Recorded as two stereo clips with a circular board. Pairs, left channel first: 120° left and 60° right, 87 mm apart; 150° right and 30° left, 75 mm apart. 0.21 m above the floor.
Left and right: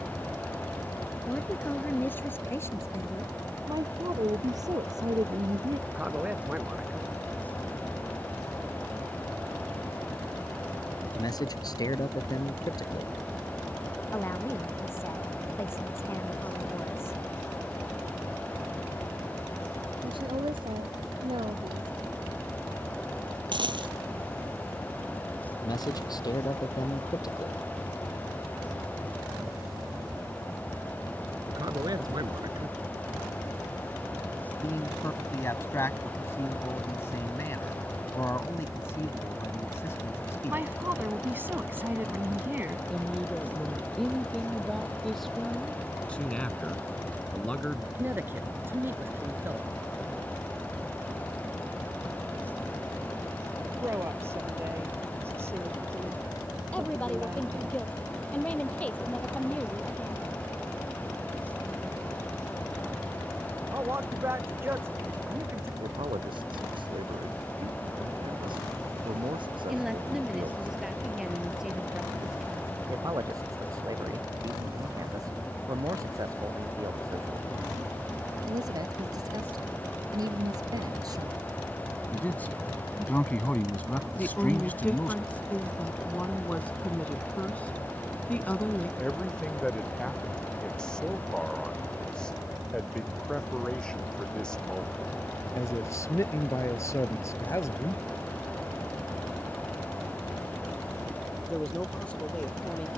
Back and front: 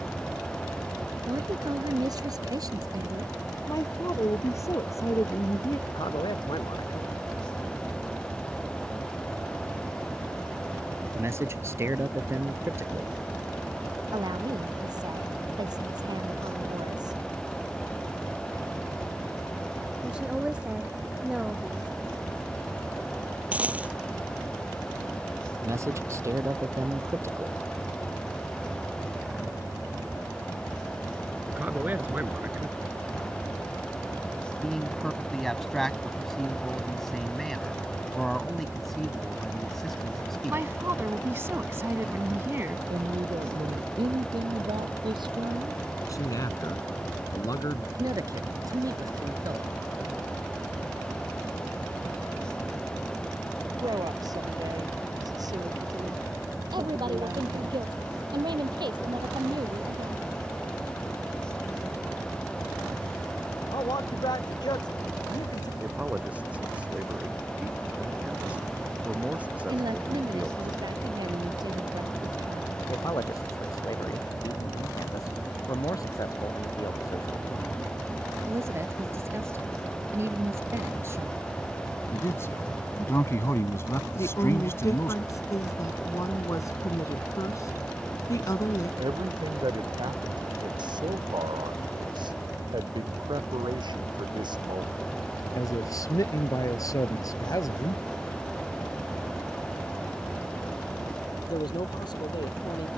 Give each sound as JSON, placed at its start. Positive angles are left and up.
{"t": 1.3, "sound": "a woman speaking", "azimuth_deg": 45}
{"t": 3.7, "sound": "a woman speaking", "azimuth_deg": -100}
{"t": 5.9, "sound": "a man speaking", "azimuth_deg": -135}
{"t": 11.2, "sound": "a man speaking", "azimuth_deg": 85}
{"t": 14.1, "sound": "a woman speaking", "azimuth_deg": 60}
{"t": 20.0, "sound": "a woman speaking", "azimuth_deg": -45}
{"t": 23.5, "sound": "a dropped coin", "azimuth_deg": -40}
{"t": 25.6, "sound": "a man speaking", "azimuth_deg": 80}
{"t": 31.5, "sound": "a man speaking", "azimuth_deg": -30}
{"t": 34.6, "sound": "a man speaking", "azimuth_deg": 130}
{"t": 40.5, "sound": "a woman speaking", "azimuth_deg": -10}
{"t": 42.9, "sound": "a woman speaking", "azimuth_deg": 30}
{"t": 46.1, "sound": "a man speaking", "azimuth_deg": -170}
{"t": 48.0, "sound": "a man speaking", "azimuth_deg": 0}
{"t": 53.8, "sound": "a woman speaking", "azimuth_deg": 0}
{"t": 56.7, "sound": "a woman speaking", "azimuth_deg": 45}
{"t": 63.7, "sound": "a man speaking", "azimuth_deg": -125}
{"t": 65.8, "sound": "a man speaking", "azimuth_deg": -40}
{"t": 69.7, "sound": "a woman speaking", "azimuth_deg": 20}
{"t": 72.9, "sound": "a man speaking", "azimuth_deg": -110}
{"t": 78.5, "sound": "a woman speaking", "azimuth_deg": -25}
{"t": 82.1, "sound": "a man speaking", "azimuth_deg": 180}
{"t": 84.2, "sound": "a woman speaking", "azimuth_deg": -175}
{"t": 89.0, "sound": "a man speaking", "azimuth_deg": 40}
{"t": 95.5, "sound": "a man speaking", "azimuth_deg": 175}
{"t": 101.5, "sound": "a man speaking", "azimuth_deg": -165}